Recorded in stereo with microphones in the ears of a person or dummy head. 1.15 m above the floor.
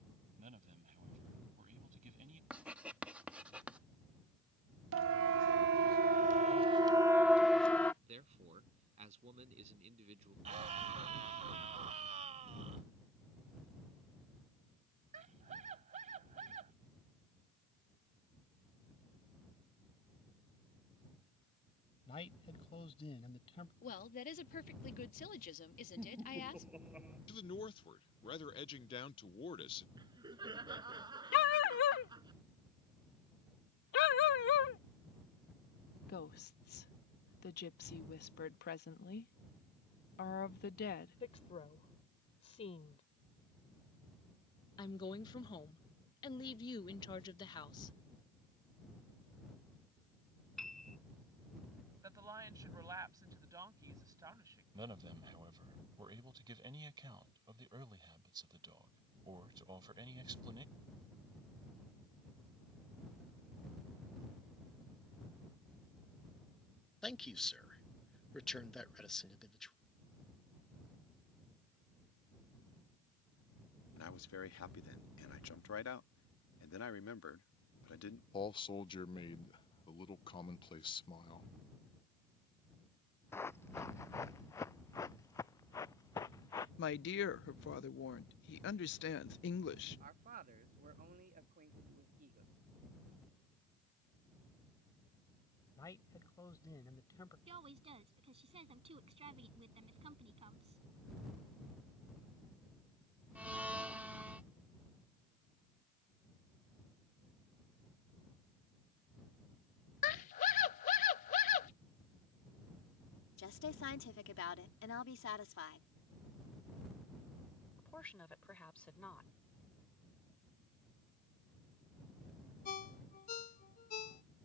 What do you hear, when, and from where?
0.4 s a man speaking: 40° right (ahead or behind)
2.5 s writing: 5° right (ahead or behind)
4.9 s a siren: 70° right (ahead or behind); by 7.9 s 15° left (ahead or behind)
8.0 s a man speaking: 35° right (ahead or behind)
10.4 s a scream: 35° right (ahead or behind)
15.1 s a scream: 40° right (ahead or behind)
22.1 s a man speaking: 30° left (ahead or behind)
23.8 s a woman speaking: 45° left (ahead or behind)
26.0 s laughter: 5° right (ahead or behind)
27.3 s a man speaking: 30° left (ahead or behind)
29.9 s laughter: 20° right (ahead or behind)
31.3 s a dog barking: 45° left (ahead or behind)
36.1 s a woman speaking: 50° left (ahead or behind)
41.2 s a woman speaking: 30° left (ahead or behind)
44.8 s a woman speaking: 25° left (ahead or behind)
50.6 s a piano: centre (ahead or behind)
52.0 s a woman speaking: 15° right (ahead or behind)
54.7 s a man speaking: 25° right (ahead or behind)
67.0 s a man speaking: 5° left (ahead or behind)
74.0 s a man speaking: 75° left (ahead or behind)
78.3 s a man speaking: 25° left (ahead or behind)
83.3 s running footsteps: 10° left (ahead or behind); by 86.7 s 20° left (ahead or behind)
86.8 s a woman speaking: 60° left (ahead or behind)
90.0 s a man speaking: 40° right (ahead or behind)
95.8 s a man speaking: 15° left (ahead or behind)
97.5 s a woman speaking: 30° right (ahead or behind)
103.3 s a blender: 5° right (ahead or behind)
110.0 s a scream: 45° left (ahead or behind)
113.4 s a woman speaking: 65° left (ahead or behind)
117.8 s a woman speaking: 10° left (ahead or behind)
122.7 s a ringtone: 50° left (ahead or behind)